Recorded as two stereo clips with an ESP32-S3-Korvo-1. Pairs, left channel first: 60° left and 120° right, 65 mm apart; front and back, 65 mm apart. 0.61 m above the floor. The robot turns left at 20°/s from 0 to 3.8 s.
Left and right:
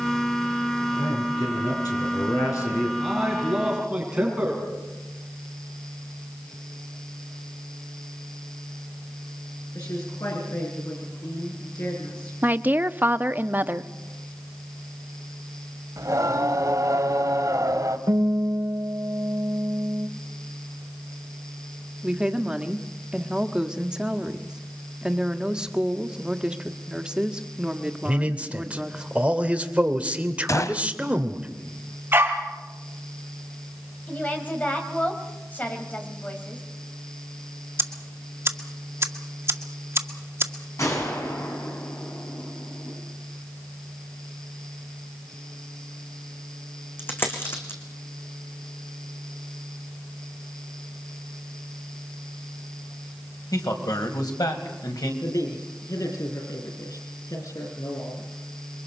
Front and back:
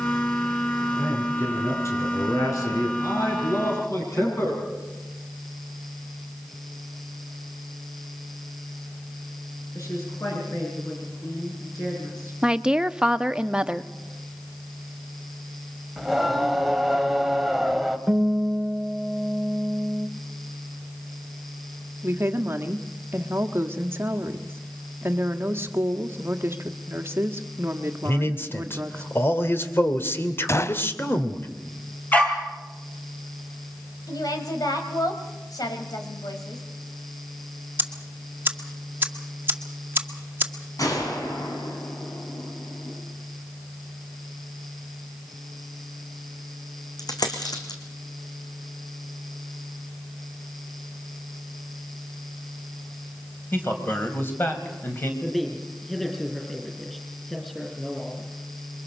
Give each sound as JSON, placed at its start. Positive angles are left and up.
{"t": 0.9, "sound": "a man speaking", "azimuth_deg": 65, "distance_m": 7.0}
{"t": 3.0, "sound": "a man speaking", "azimuth_deg": -25, "distance_m": 7.0}
{"t": 9.8, "sound": "a woman speaking", "azimuth_deg": 40, "distance_m": 7.5}
{"t": 12.4, "sound": "a woman speaking", "azimuth_deg": -115, "distance_m": 0.7}
{"t": 16.0, "sound": "singing", "azimuth_deg": -90, "distance_m": 1.4}
{"t": 18.1, "sound": "a guitar", "azimuth_deg": -95, "distance_m": 1.9}
{"t": 22.0, "sound": "a woman speaking", "azimuth_deg": 170, "distance_m": 1.4}
{"t": 28.1, "sound": "a man speaking", "azimuth_deg": -50, "distance_m": 2.0}
{"t": 30.5, "sound": "a gunshot", "azimuth_deg": 35, "distance_m": 0.7}
{"t": 32.1, "sound": "a dog barking", "azimuth_deg": -60, "distance_m": 4.5}
{"t": 34.1, "sound": "a woman speaking", "azimuth_deg": 0, "distance_m": 4.0}
{"t": 37.8, "sound": "ticking", "azimuth_deg": -140, "distance_m": 1.5}
{"t": 40.8, "sound": "a gunshot", "azimuth_deg": 25, "distance_m": 5.5}
{"t": 47.0, "sound": "a dropped coin", "azimuth_deg": 5, "distance_m": 3.0}
{"t": 53.5, "sound": "a man speaking", "azimuth_deg": 55, "distance_m": 3.5}
{"t": 55.2, "sound": "a man speaking", "azimuth_deg": 85, "distance_m": 7.0}